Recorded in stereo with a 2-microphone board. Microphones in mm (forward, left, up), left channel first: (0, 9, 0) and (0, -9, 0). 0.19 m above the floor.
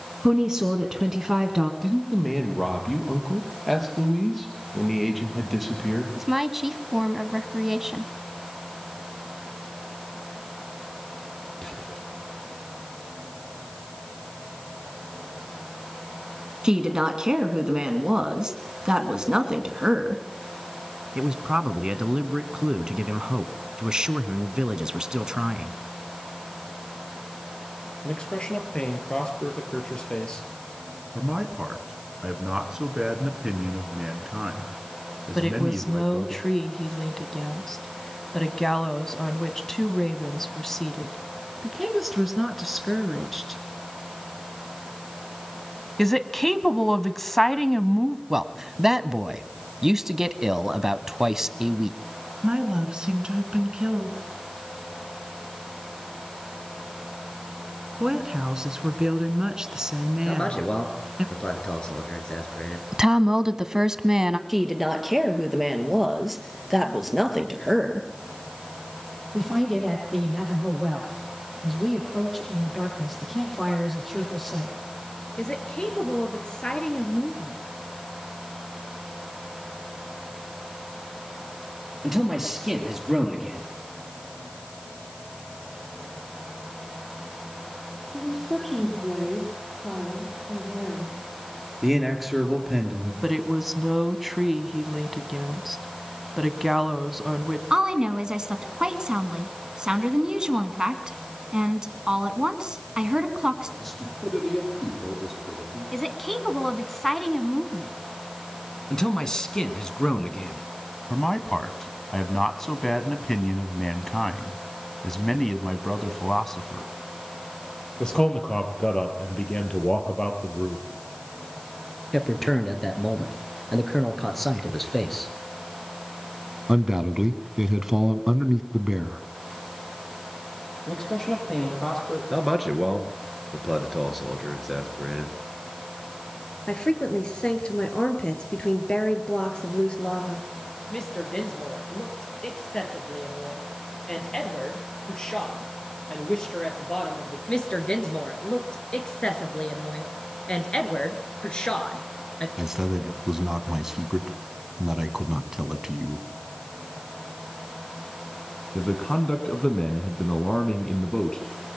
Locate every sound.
0.2 s a woman speaking: 15° right (ahead or behind), 1.7 m
1.8 s a man speaking: 10° left (ahead or behind), 4.5 m
6.2 s a woman speaking: 10° right (ahead or behind), 1.3 m
11.6 s whispering: 30° left (ahead or behind), 6 m
16.6 s a woman speaking: 45° right (ahead or behind), 2.5 m
21.1 s a man speaking: 40° right (ahead or behind), 1.4 m
28.0 s a man speaking: 65° left (ahead or behind), 3.5 m
31.1 s a man speaking: 25° right (ahead or behind), 2.5 m
35.4 s a woman speaking: 25° left (ahead or behind), 1.4 m
41.6 s a woman speaking: centre (ahead or behind), 2.0 m
46.0 s a woman speaking: 15° left (ahead or behind), 1.0 m
48.3 s a man speaking: 20° right (ahead or behind), 1.0 m
52.4 s a woman speaking: 55° right (ahead or behind), 2.5 m
58.0 s a woman speaking: 35° right (ahead or behind), 2 m
60.2 s a man speaking: 65° left (ahead or behind), 3.5 m
62.9 s a woman speaking: 30° right (ahead or behind), 1.1 m
64.5 s a woman speaking: centre (ahead or behind), 3 m
69.3 s a man speaking: 5° left (ahead or behind), 6.5 m
75.4 s a woman speaking: 55° left (ahead or behind), 4 m
82.0 s a man speaking: centre (ahead or behind), 4 m
88.1 s a woman speaking: 5° left (ahead or behind), 5.5 m
91.8 s a man speaking: 10° right (ahead or behind), 3.5 m
93.2 s a woman speaking: 5° right (ahead or behind), 1.3 m
97.7 s a woman speaking: 45° right (ahead or behind), 2 m
103.8 s a man speaking: 15° left (ahead or behind), 9 m
105.9 s a woman speaking: 10° left (ahead or behind), 1.5 m
108.9 s a man speaking: 40° left (ahead or behind), 1.9 m
111.1 s a man speaking: 25° left (ahead or behind), 1.5 m
118.0 s a man speaking: 50° left (ahead or behind), 4 m
122.1 s a man speaking: 10° left (ahead or behind), 3 m
126.7 s a man speaking: 25° right (ahead or behind), 1.2 m
130.9 s a man speaking: 25° left (ahead or behind), 8.5 m
132.3 s a man speaking: 5° left (ahead or behind), 3 m
136.7 s a woman speaking: 65° left (ahead or behind), 3.5 m
140.9 s a woman speaking: 45° left (ahead or behind), 5 m
147.5 s a woman speaking: 65° left (ahead or behind), 3.5 m
152.6 s a man speaking: 25° right (ahead or behind), 1.6 m
158.8 s a man speaking: 45° left (ahead or behind), 1.8 m